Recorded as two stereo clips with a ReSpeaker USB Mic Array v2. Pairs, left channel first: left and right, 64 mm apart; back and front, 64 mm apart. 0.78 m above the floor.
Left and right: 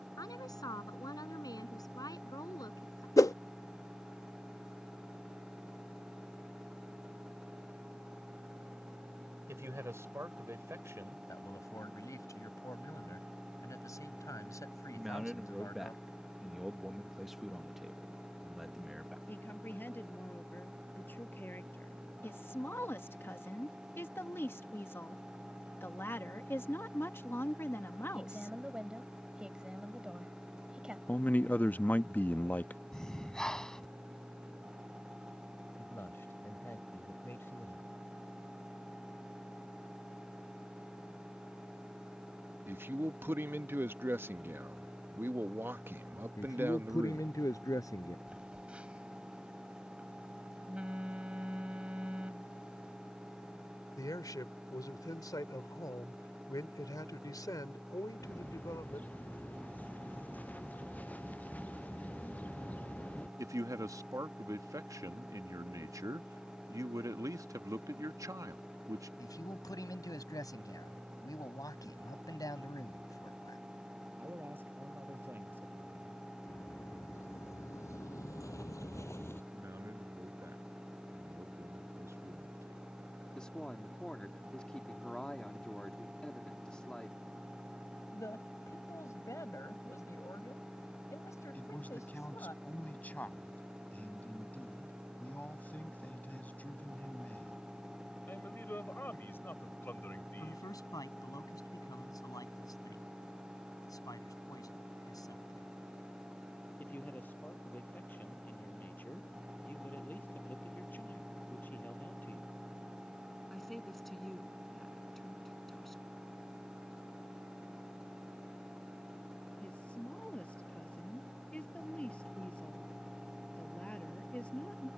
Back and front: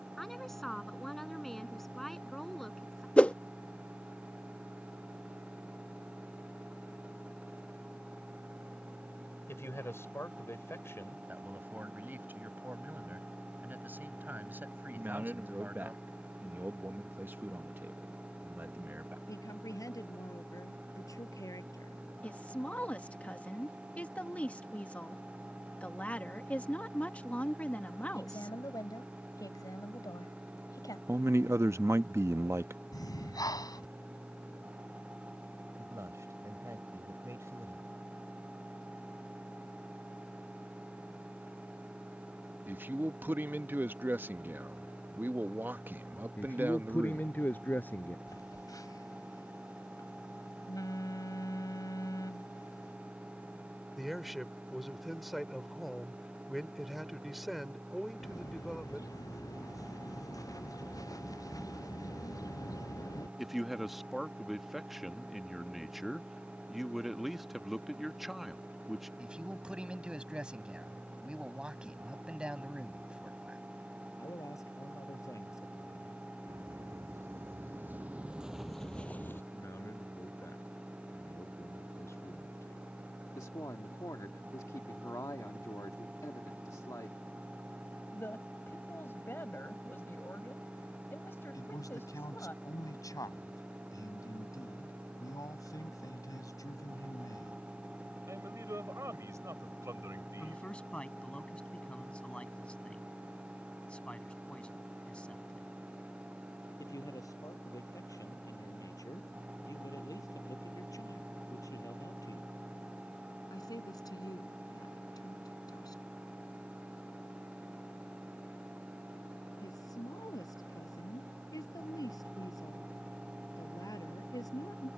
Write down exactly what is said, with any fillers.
I never saw but one other man whose slight, droll look If you had a spark of affection that will afford relief to your poor milliner, and at the same time set free mounted and rode back, and the old woman placed food on the table, and led the mare back. He comprehended, moreover, the true character. His smallest cousin is the least weasel. The latter is not much longer than a mouse. He examined the window, he examined the door. He kept How many others might be in like? He blushed and thanked me with great feeling. If you will put him into his dressing gown, we will walk him up if and down the room. Put him into his dressing gown. The airship was within sight of home when it had to descend owing to the development. If you had a spark of affection in your nature, you would at least have looked at your child, which... If you will put him into his dressing gown, we will walk him up and down the room for a while. I will ask one other thing, said the woman. Mounted and rode back, and the old woman placed food on the table. The swan in the corner was keeping her eye on George with evident dislike. The People's Banner was the organ, and Mister It was the Count's son. only child, and indeed, we all think that it has driven him mad. I am a leader of armies, not a plundering thief. From the first bite, the locust becomes the lifeless thing. The spider's poison is separated. If you had a spark of affection in your nature, you would at least have looked at your child, which he held out to you. I say this to you, His smallest cousin is the least weasel. The latter is not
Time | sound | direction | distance
0.2 | a woman speaking | 95° left | ?
3.2 | a whoosh | 110° left | ?
9.5 | a man speaking | 135° right | ?
11.3 | a man speaking | 60° left | ?
14.9 | a man speaking | 10° right | ?
19.3 | a woman speaking | 145° left | ?
22.2 | a woman speaking | 120° left | ?
28.1 | a woman speaking | 170° right | ?
31.1 | a man speaking | 30° left | ?
32.9 | breathing | 170° left | ?
35.8 | a man speaking | 35° left | ?
42.7 | a man speaking | 50° right | ?
46.4 | a man speaking | 115° left | ?
48.3 | a phone buzzing | 160° right | ?
54.0 | a man speaking | 85° left | ?
58.2 | footsteps | 155° left | ?
63.4 | a man speaking | 90° right | ?
69.2 | a man speaking | 75° left | ?
74.2 | a man speaking | 150° right | ?
76.5 | footsteps | 35° left | ?
79.5 | a man speaking | 135° right | ?
83.3 | a woman speaking | 165° left | ?
88.1 | a woman speaking | 125° left | ?
91.5 | a man speaking | 155° left | ?
98.3 | a man speaking | 35° left | ?
100.4 | a man speaking | 105° left | ?
106.8 | a man speaking | 150° left | ?
113.5 | a woman speaking | 175° left | ?
119.6 | a woman speaking | 160° left | ?